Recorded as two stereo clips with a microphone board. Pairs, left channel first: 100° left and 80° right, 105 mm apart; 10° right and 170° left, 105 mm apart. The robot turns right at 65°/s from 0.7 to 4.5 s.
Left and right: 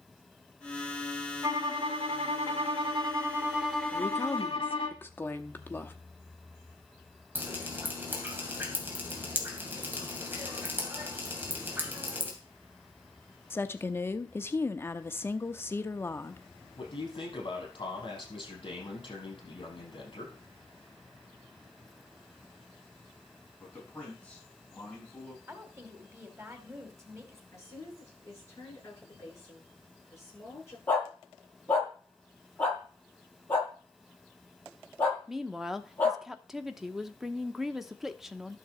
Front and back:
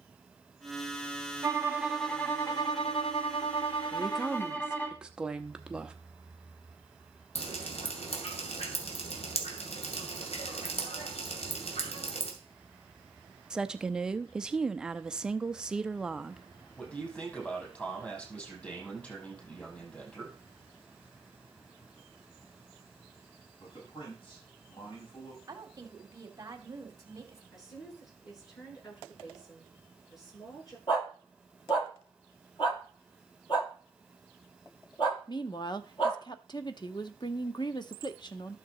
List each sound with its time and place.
1.4 s a violin: 135° right, 1.5 m; by 4.9 s 60° left, 1.5 m
3.9 s a woman speaking: 65° left, 0.9 m; by 5.9 s 100° left, 0.9 m
7.3 s dripping: 10° right, 2.5 m
13.5 s a woman speaking: 95° left, 0.5 m
16.8 s a man speaking: 65° left, 6 m
23.6 s a man speaking: 20° left, 5 m
25.5 s a woman speaking: 140° right, 2 m
27.5 s a woman speaking: 40° left, 9.5 m
30.9 s a dog barking: 25° left, 8.5 m
35.3 s a woman speaking: 5° left, 0.8 m